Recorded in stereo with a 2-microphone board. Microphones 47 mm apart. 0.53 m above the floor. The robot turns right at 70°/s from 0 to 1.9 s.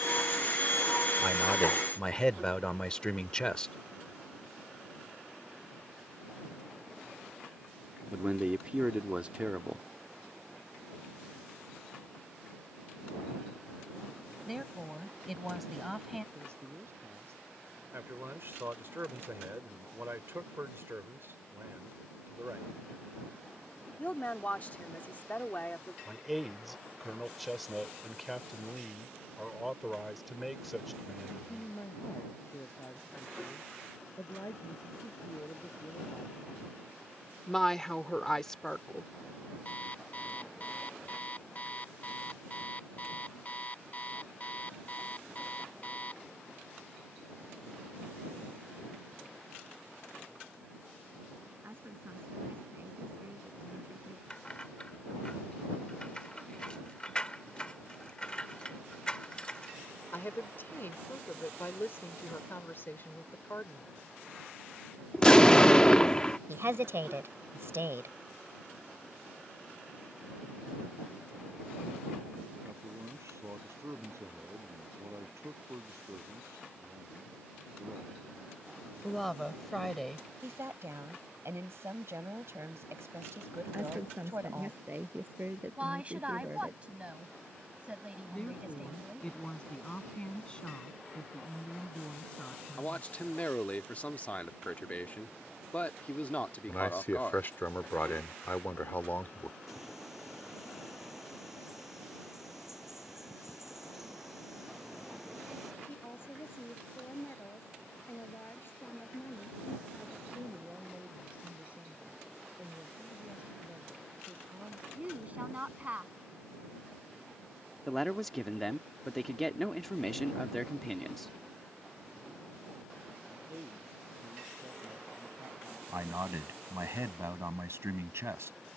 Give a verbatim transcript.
I nodded, my head bowed on my streaming chest. But when they appeared, it was terrible. Therefore, it was the offhand... After lunch, saw a disturbance ahead, and what I took for a disturbance, land to the right. The old man watched him as he sped away up the... My aides, Colonel Chestnut and Captain Lee, are authorized to make such demands. In my heart, dear Paz, oblige me to secure the funeral body. My, how her eyes sparkled. I have obtained proof of it by listening to her conversation with the Cardinal. He hesitated and stayed. After lunch, saw a disturbance ahead, and what I took for a disturbance, land to the right. Bulava, Friday. He sat down and in some general terms expressed his goodwill toward all. Yesterday, he asserted that why should I want to know? Said Lady Henry disdainfully. It was the offhand shot that the Indian boy sought to... I watched him narrowly for some sign of perturbation, but he was not to be caught off guard. When I see a fresh drummer brought in, I wonder how long he will... He also received four medals and a large sum of money. I have seen the young ladies in December, and your enthusiastic letter with arms... You shall not pass. The letter was given them, but they could get no information of their companions. I nodded, my head bowed on my streaming chest.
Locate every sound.
1.2 s a man speaking: 30° right; by 3.8 s 20° left
8.1 s a man speaking: 30° right (ahead or behind)
14.4 s a woman speaking: 5° right (ahead or behind)
16.4 s a man speaking: 65° right (ahead or behind)
17.9 s a man speaking: 60° right (ahead or behind)
24.0 s a woman speaking: 35° left (ahead or behind)
26.1 s a man speaking: centre (ahead or behind)
31.3 s a man speaking: 85° left
37.5 s a woman speaking: 10° left (ahead or behind)
39.6 s an alarm clock: 35° left (ahead or behind)
51.6 s a woman speaking: 55° right (ahead or behind)
54.3 s keys jangling: 20° left (ahead or behind)
60.1 s a woman speaking: 55° left (ahead or behind)
65.1 s an explosion: 15° left (ahead or behind)
66.5 s a woman speaking: 70° right (ahead or behind)
72.6 s a man speaking: 85° right
79.0 s a woman speaking: 5° left (ahead or behind)
80.4 s a woman speaking: 70° right (ahead or behind)
83.7 s a woman speaking: 45° right (ahead or behind)
85.8 s a woman speaking: 30° right (ahead or behind)
88.3 s a woman speaking: 20° left (ahead or behind)
92.8 s a man speaking: 30° left (ahead or behind)
96.7 s a man speaking: 45° left (ahead or behind)
99.7 s a bird: 10° right (ahead or behind)
105.8 s a woman speaking: 55° left (ahead or behind)
110.3 s a woman speaking: 30° right (ahead or behind)
114.9 s a woman speaking: 35° right (ahead or behind)
117.9 s a man speaking: 5° left (ahead or behind)
123.3 s a man speaking: 80° right
125.9 s a man speaking: 70° right (ahead or behind)